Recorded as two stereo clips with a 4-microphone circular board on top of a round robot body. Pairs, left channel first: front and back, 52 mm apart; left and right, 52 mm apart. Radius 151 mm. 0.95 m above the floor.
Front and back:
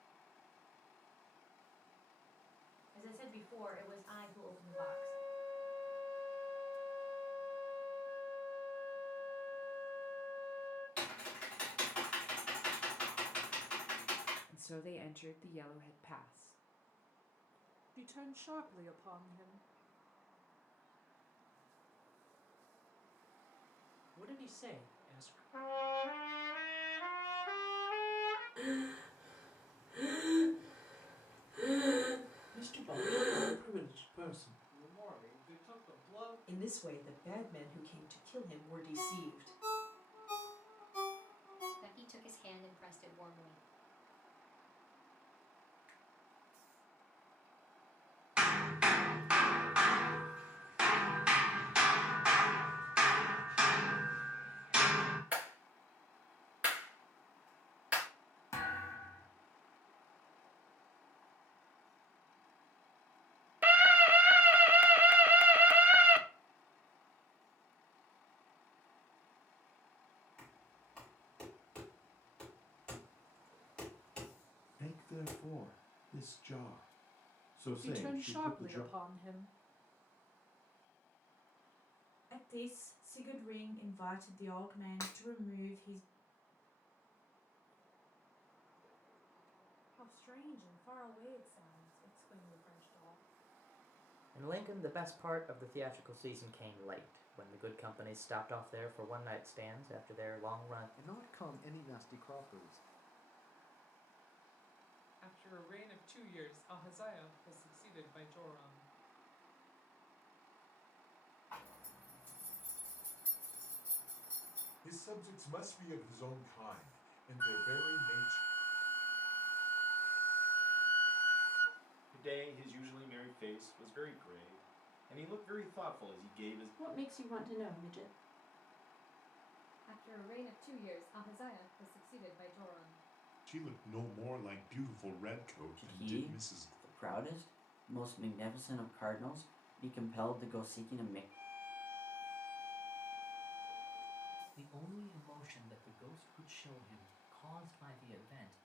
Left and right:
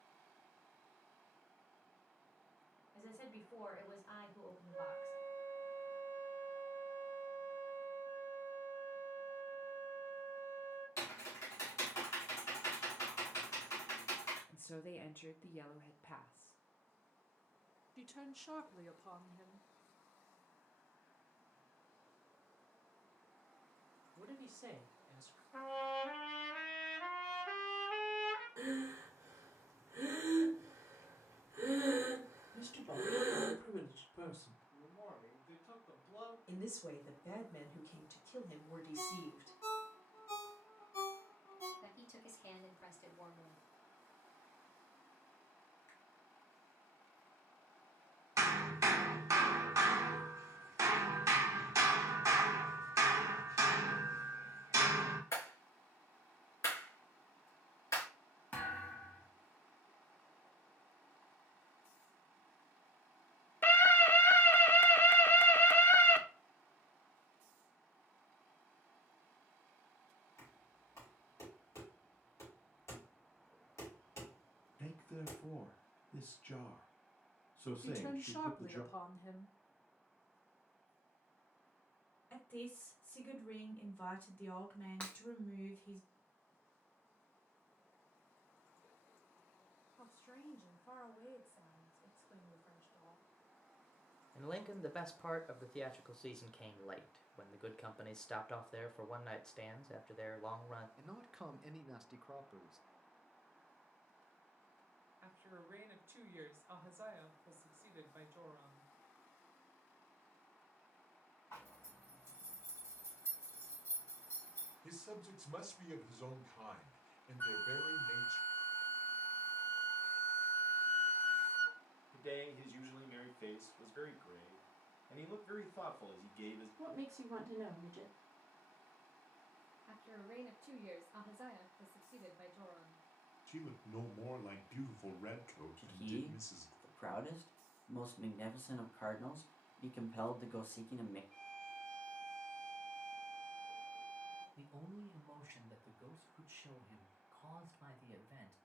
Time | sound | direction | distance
2.9 | a woman speaking | 60° left | 1.7 m
4.7 | a flute | 75° left | 3 m
11.0 | typing on a keyboard | 70° left | 1.6 m
14.5 | a woman speaking | 45° left | 0.5 m
18.0 | a woman speaking | straight behind | 0.5 m
24.1 | a man speaking | 95° right | 0.8 m
25.5 | a trumpet | 15° left | 0.8 m
28.6 | breathing | 105° right | 0.8 m
32.5 | a woman speaking | 85° left | 2.5 m
34.7 | a man speaking | 70° left | 1.7 m
36.5 | a woman speaking | 60° left | 1.9 m
39.0 | a ringtone | 70° left | 1.9 m
41.8 | a woman speaking | 70° left | 1.5 m
45.9 | a finger snap | 110° left | 2.5 m
48.4 | hammering | 110° right | 0.6 m
55.3 | a clap | 110° left | 2.5 m
58.5 | a thud | 30° left | 0.9 m
63.6 | a scream | 125° left | 0.7 m
70.4 | knocking | 75° left | 3 m
74.8 | a man speaking | 35° left | 1.4 m
77.8 | a woman speaking | 110° left | 0.8 m
82.3 | a woman speaking | 35° left | 1.2 m
85.0 | breaking glass | 25° left | 0.5 m
90.0 | a woman speaking | 50° left | 1.2 m
94.3 | a man speaking | 160° left | 0.6 m
101.0 | a man speaking | 10° right | 0.6 m
105.2 | a woman speaking | 75° right | 1.1 m
111.5 | a zipper | 60° left | 1.9 m
114.8 | a man speaking | 15° right | 1.4 m
117.4 | a flute | 45° left | 0.6 m
122.1 | a man speaking | 115° left | 1.3 m
126.8 | a woman speaking | 85° right | 0.8 m
129.9 | a woman speaking | 40° right | 0.6 m
133.5 | a man speaking | 90° left | 1.0 m
135.8 | a man speaking | 45° left | 1.0 m
141.3 | a violin | 160° left | 0.8 m
144.6 | a man speaking | 105° right | 1.1 m